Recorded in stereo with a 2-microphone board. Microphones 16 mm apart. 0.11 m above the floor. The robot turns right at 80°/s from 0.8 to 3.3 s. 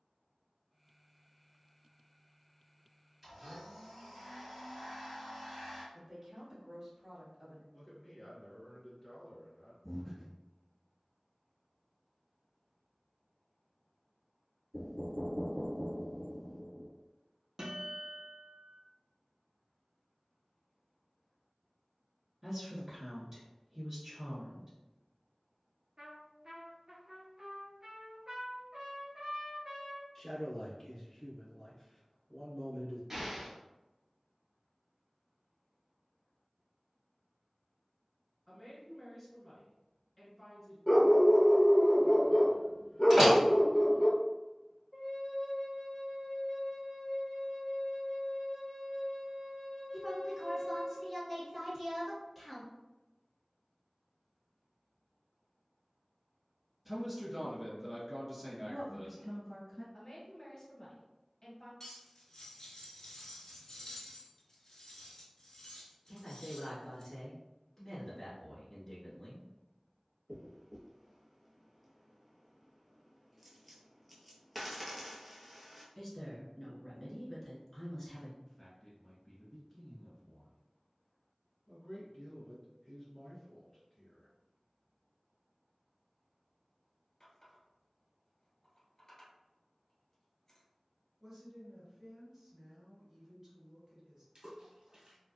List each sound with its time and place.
3.2 s a blender: 20° right (ahead or behind), 1.9 m; by 5.8 s 25° right (ahead or behind), 1.9 m
5.9 s a woman speaking: 35° right (ahead or behind), 1.3 m
7.7 s a man speaking: 10° left (ahead or behind), 1.5 m
9.8 s breathing: centre (ahead or behind), 0.9 m
14.7 s knocking: 20° right (ahead or behind), 1.8 m
17.6 s a guitar: 50° right (ahead or behind), 1.1 m
22.4 s a woman speaking: 30° right (ahead or behind), 1.3 m
26.0 s a trumpet: 50° right (ahead or behind), 0.9 m
30.1 s a man speaking: 20° left (ahead or behind), 1.2 m
33.1 s an explosion: 25° right (ahead or behind), 1.1 m
38.5 s a woman speaking: 10° left (ahead or behind), 1.2 m
40.9 s a dog barking: 25° left (ahead or behind), 0.5 m
43.1 s a door slam: 25° right (ahead or behind), 1.5 m
44.9 s a flute: 5° right (ahead or behind), 1.2 m
49.9 s a woman speaking: 5° right (ahead or behind), 1.7 m
56.9 s a man speaking: 10° right (ahead or behind), 1.2 m
58.6 s a woman speaking: 10° right (ahead or behind), 1.2 m
59.9 s a woman speaking: 35° left (ahead or behind), 1.3 m
61.8 s cutlery clinking: 35° left (ahead or behind), 0.9 m
66.1 s a man speaking: 15° left (ahead or behind), 1.2 m
70.3 s a dropped coin: centre (ahead or behind), 0.8 m
76.0 s a woman speaking: 5° left (ahead or behind), 1.1 m
78.4 s a man speaking: 5° left (ahead or behind), 1.4 m
81.7 s a man speaking: 25° left (ahead or behind), 1.7 m
87.2 s a running tap: 35° left (ahead or behind), 1.3 m
91.2 s a woman speaking: 40° right (ahead or behind), 1.9 m
94.3 s a splash: 55° right (ahead or behind), 1.5 m